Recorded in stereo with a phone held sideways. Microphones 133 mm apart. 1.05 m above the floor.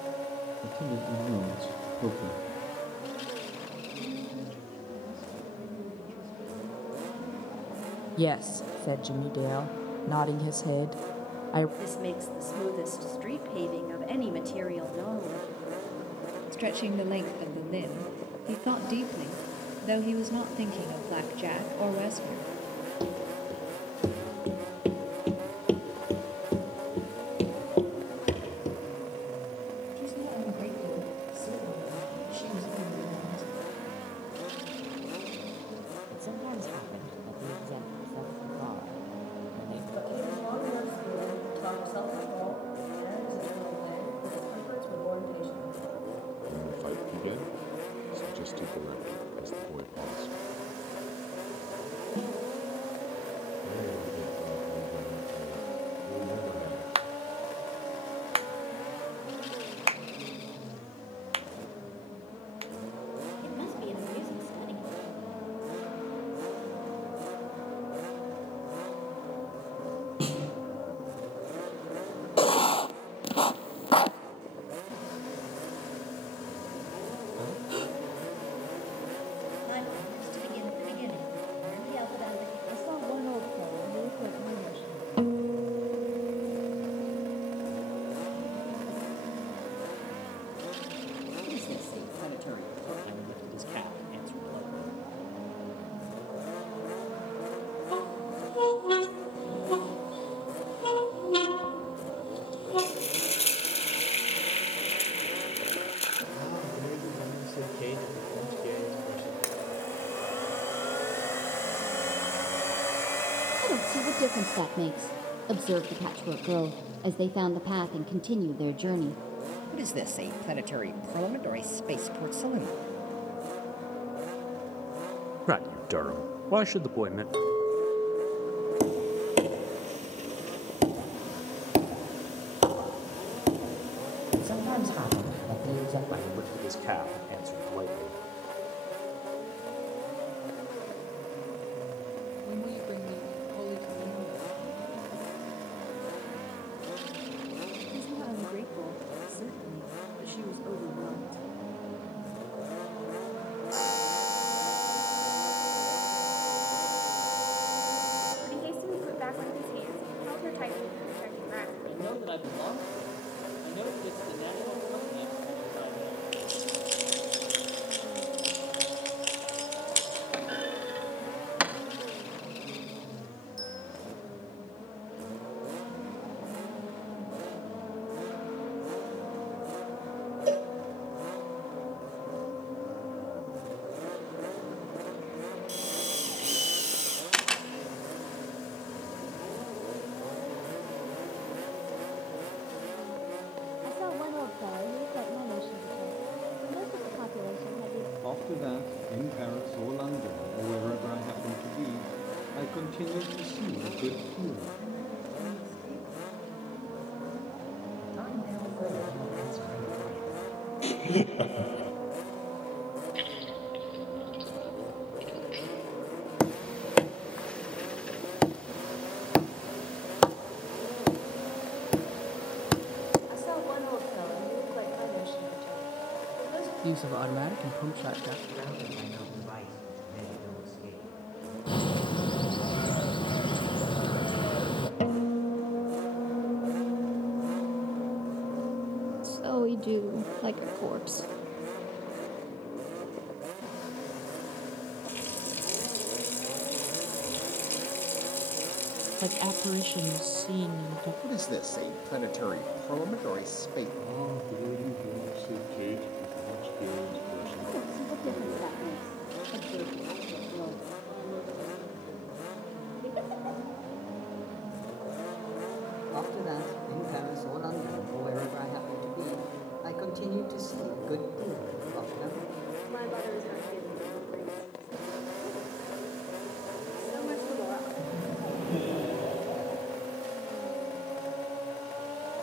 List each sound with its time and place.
0.6 s a man speaking: 40° right (ahead or behind), 1.6 m
4.0 s a woman speaking: 85° right, 10 m
8.2 s a woman speaking: 30° left (ahead or behind), 0.7 m
11.8 s a woman speaking: 5° left (ahead or behind), 2.5 m
16.5 s a woman speaking: 75° right (ahead or behind), 1.6 m
23.0 s running footsteps: 35° right (ahead or behind), 3 m; by 28.8 s 70° left (ahead or behind), 2.5 m
30.0 s a woman speaking: 70° right (ahead or behind), 6.5 m
36.1 s a woman speaking: 50° right (ahead or behind), 1.1 m
39.9 s a woman speaking: 40° left (ahead or behind), 4.5 m
46.5 s a man speaking: 45° right (ahead or behind), 1.2 m
52.1 s a snare drum: 55° right (ahead or behind), 2.5 m
53.6 s a man speaking: 60° left (ahead or behind), 4.5 m
57.0 s a clap: 50° right (ahead or behind), 0.6 m
63.4 s a woman speaking: 60° left (ahead or behind), 4 m
70.2 s a snare drum: 45° right (ahead or behind), 4 m
72.4 s writing: 45° left (ahead or behind), 0.6 m
77.4 s breathing: 40° right (ahead or behind), 0.9 m
79.7 s a woman speaking: 75° left (ahead or behind), 5 m
82.7 s a woman speaking: 45° right (ahead or behind), 1.6 m
85.2 s a guitar: 45° right (ahead or behind), 1.2 m
91.5 s a man speaking: 45° left (ahead or behind), 1.8 m
93.0 s a man speaking: 75° right (ahead or behind), 2.5 m
97.9 s a squeak: 40° left (ahead or behind), 0.6 m
102.8 s frying: 50° left (ahead or behind), 1.4 m
106.3 s a man speaking: 75° left (ahead or behind), 3.5 m
109.4 s a blender: 20° left (ahead or behind), 3 m
113.6 s a woman speaking: 35° right (ahead or behind), 0.8 m
119.7 s a man speaking: 70° right (ahead or behind), 0.5 m
125.5 s a man speaking: 25° right (ahead or behind), 0.6 m
127.3 s a clink: 35° right (ahead or behind), 0.6 m
128.8 s tapping: 60° right (ahead or behind), 2.5 m
134.3 s a woman speaking: 35° right (ahead or behind), 5 m
136.1 s a man speaking: 25° right (ahead or behind), 2.5 m
142.4 s a woman speaking: 35° right (ahead or behind), 2 m
147.9 s a woman speaking: 15° right (ahead or behind), 1.8 m
153.7 s a buzzer: 25° left (ahead or behind), 4 m
158.4 s a woman speaking: 15° left (ahead or behind), 3 m
161.9 s a man speaking: 45° left (ahead or behind), 3 m
166.3 s keys jangling: 80° right, 3 m
170.3 s a clunk: 10° right (ahead or behind), 0.5 m
173.6 s a bell: 30° left (ahead or behind), 5 m
180.5 s a cowbell: 80° right, 1.1 m
185.7 s a drill: 60° right (ahead or behind), 4 m
187.3 s a camera shutter: 5° left (ahead or behind), 1.5 m
193.8 s a woman speaking: 35° right (ahead or behind), 0.8 m
198.2 s a man speaking: 5° right (ahead or behind), 1.6 m
204.8 s a woman speaking: 70° right (ahead or behind), 8 m
208.0 s a man speaking: 5° right (ahead or behind), 7.5 m
210.8 s laughter: 50° left (ahead or behind), 1.0 m
213.2 s keys jangling: 5° right (ahead or behind), 6.5 m
216.4 s tapping: 10° left (ahead or behind), 0.8 m
223.3 s a woman speaking: 35° left (ahead or behind), 3.5 m
226.8 s a man speaking: 35° right (ahead or behind), 0.5 m
228.5 s a man speaking: centre (ahead or behind), 5 m
231.7 s a bird: 40° left (ahead or behind), 0.9 m
235.0 s a guitar: 65° left (ahead or behind), 2.5 m
239.2 s a woman speaking: 40° right (ahead or behind), 0.9 m
245.1 s a running tap: 15° left (ahead or behind), 1.6 m
249.2 s a woman speaking: 40° right (ahead or behind), 0.6 m
251.2 s a man speaking: 30° left (ahead or behind), 1.2 m
254.0 s a man speaking: 60° right (ahead or behind), 3 m
257.6 s a woman speaking: 30° left (ahead or behind), 2.5 m
261.0 s a woman speaking: 40° right (ahead or behind), 5 m
263.0 s a giggle: 60° right (ahead or behind), 3 m
266.1 s a man speaking: 25° right (ahead or behind), 4 m
272.9 s a woman speaking: 15° left (ahead or behind), 3 m
278.0 s laughter: 65° left (ahead or behind), 6.5 m